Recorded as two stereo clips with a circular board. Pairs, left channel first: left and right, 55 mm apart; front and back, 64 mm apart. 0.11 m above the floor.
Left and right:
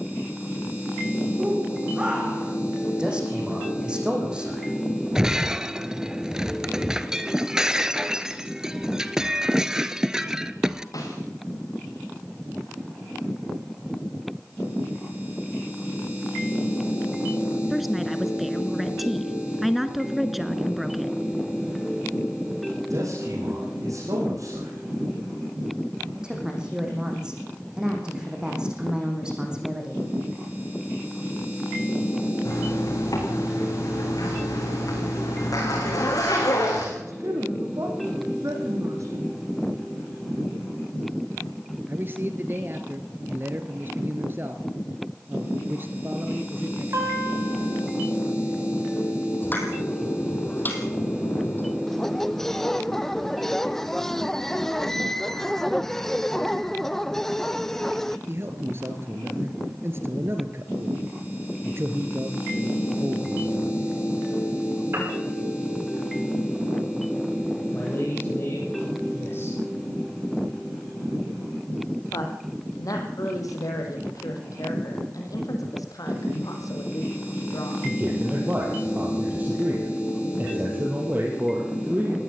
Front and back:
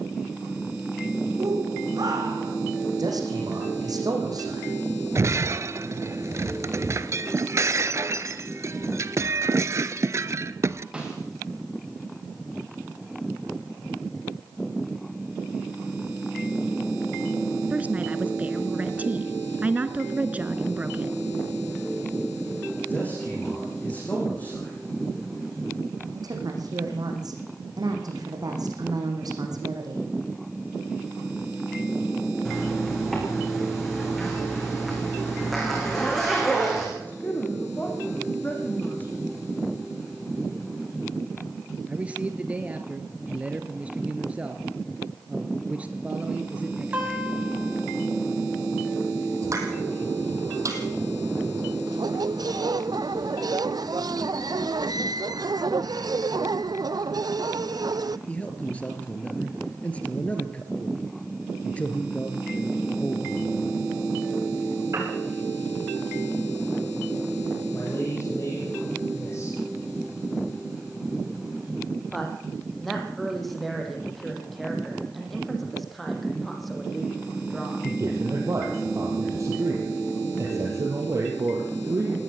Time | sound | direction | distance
1.4 | a shout | 155° right | 5.5 m
3.0 | a man speaking | 165° right | 7 m
5.2 | breaking glass | 165° right | 0.8 m
10.9 | a snare drum | 100° left | 6 m
17.7 | a woman speaking | 175° right | 1.1 m
22.9 | a man speaking | 70° right | 7 m
26.1 | a woman speaking | 165° right | 6 m
32.5 | a zipper | 85° left | 7.5 m
37.0 | a man speaking | 65° right | 6 m
41.9 | a man speaking | 120° right | 1.5 m
46.9 | a guitar | 120° right | 10 m
49.4 | a pop | 145° left | 4 m
51.9 | a squeak | 175° left | 0.6 m
58.3 | a man speaking | 65° right | 2.5 m
64.9 | a piano | 140° right | 9.5 m
67.7 | a man speaking | 45° left | 3.5 m
72.1 | a woman speaking | 90° left | 5 m
77.8 | a man speaking | 145° right | 3.5 m